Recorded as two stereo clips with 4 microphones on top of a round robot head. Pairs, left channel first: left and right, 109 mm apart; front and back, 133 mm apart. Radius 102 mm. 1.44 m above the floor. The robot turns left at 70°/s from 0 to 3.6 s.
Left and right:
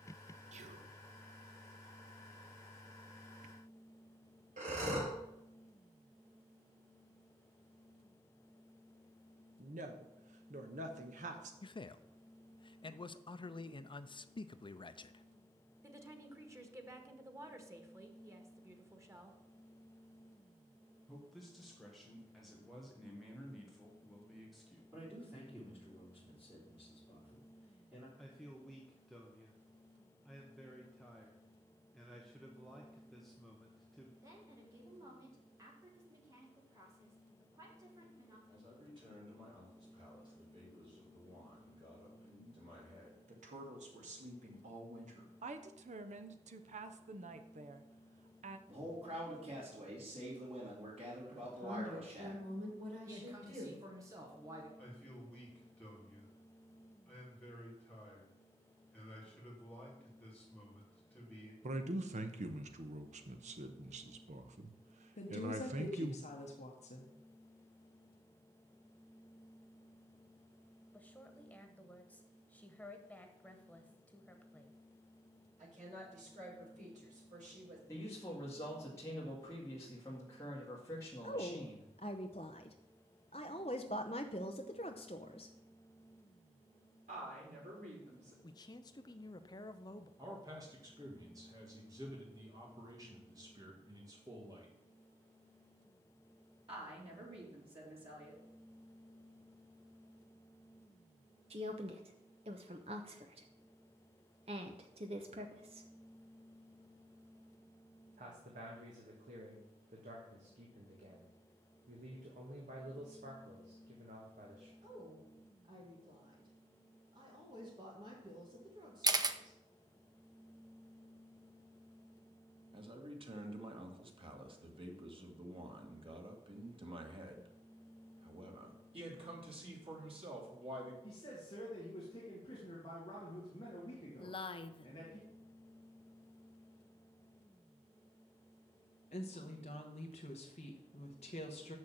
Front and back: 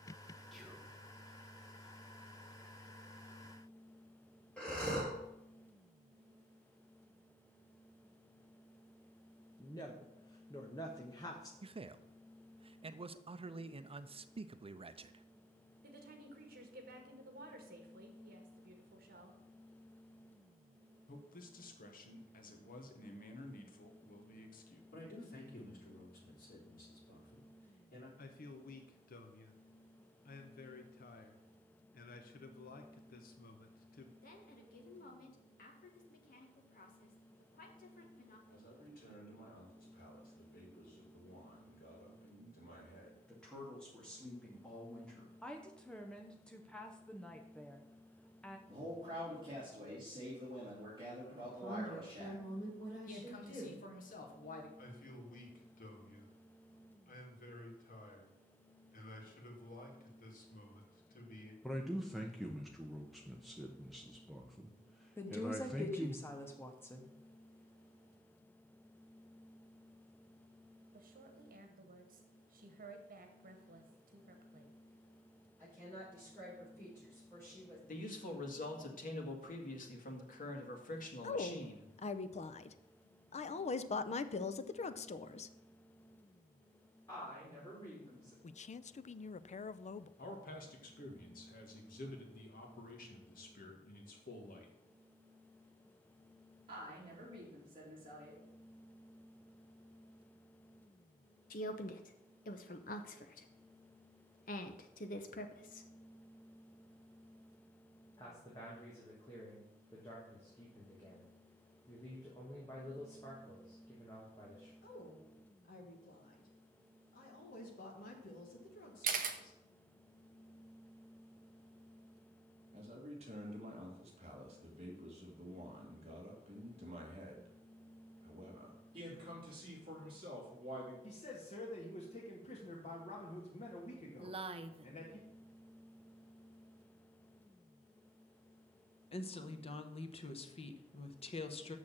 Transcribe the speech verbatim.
No, nor nothing has. You failed, and was utterly and unspeakably wretched. Did the tiny creatures get back into the water safely? He asked the beautiful shell. Hope this discretion, as it was in a manner needful, will be excused. But I do thank you, Mister Roseman, said Missus Buffett. And I, I feel weak, Donia. I am very tired, and I should have liked this moment to... Then, at a given moment, after this mechanical process, quite different monopoly. As I returned to my uncle's palace, the vapors of the wine got up into my head. The turtles were sleeping all winter. I determined to pass the night there. At the whole crowd of castaways, save the women, were gathered about the wireless shack. Moment, what I he had come do. to see for himself. Why? I feel weak, Donia. I am very tired, and I should have liked this moment to be... But I do thank you, Mister Rokesmith, said Missus Boffin. Then do as I bid you, Silas Watson. But shortly afterwards, she hurried back breathless to her place. I cannot describe her features, for she was... The useful results obtainable previously from the current of her frictional oh, machine. I replied. I always bought my pills at the drugstores. I never read them. We chanced to be near a pair of low... Our past experience has exhibited the operation of the spirit in its full light. I never read them, said Miss Elliot. She opened it. It was from Oxford. And to this purpose. Past the boundaries of the clearing, the darkness deepened again, relieved only by little sparkles given off by the... Sh oh, I replied. I always bought my pills at the drugstores. As I returned to my uncle's palace, the vapors of the wine got up into my head. However, he had come to see for himself why the... He said, sir, that he was taken prisoner by Robin Hood's men a week ago. Live. And that he... Instantly, Don leaped to his feet, with tail strict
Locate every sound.
0.5 s whispering: 90° right, 1.0 m; by 0.9 s 115° right, 1.0 m
4.6 s breathing: 85° right, 2.5 m
9.6 s a woman speaking: 75° right, 1.0 m
11.6 s a man speaking: 130° left, 0.6 m
15.8 s a woman speaking: 155° right, 1.6 m
21.1 s a man speaking: straight ahead, 1.5 m
24.9 s a man speaking: 15° right, 3.5 m
28.2 s a man speaking: straight ahead, 0.7 m
34.2 s a woman speaking: 25° right, 1.9 m
38.5 s a man speaking: 30° right, 4.5 m
43.3 s a woman speaking: 85° right, 2.5 m
45.4 s a woman speaking: 85° right, 0.8 m
48.7 s a man speaking: 115° right, 3.5 m
51.4 s a woman speaking: 75° right, 5 m
53.1 s a man speaking: 25° right, 1.4 m
54.8 s a man speaking: 10° left, 2.5 m
61.6 s a man speaking: 95° right, 0.8 m
65.2 s a woman speaking: 70° left, 1.1 m
70.9 s a woman speaking: 165° left, 1.1 m
75.6 s a woman speaking: 80° right, 4.5 m
77.9 s a man speaking: 15° left, 2.0 m
81.2 s a woman speaking: 35° left, 0.6 m
87.1 s a woman speaking: 75° right, 5.5 m
88.4 s a man speaking: 30° left, 0.5 m
90.2 s a man speaking: 25° right, 1.9 m
96.7 s a woman speaking: 120° right, 3.5 m
101.5 s a woman speaking: 40° right, 0.8 m
108.2 s a man speaking: 75° right, 1.5 m
114.8 s a woman speaking: 30° right, 1.6 m
119.0 s a camera shutter: 145° right, 0.8 m
122.7 s a man speaking: 130° right, 1.7 m
128.9 s a man speaking: 125° right, 3 m
131.0 s a man speaking: 30° left, 1.8 m
134.2 s a woman speaking: 130° left, 0.7 m
139.1 s a woman speaking: 40° left, 1.0 m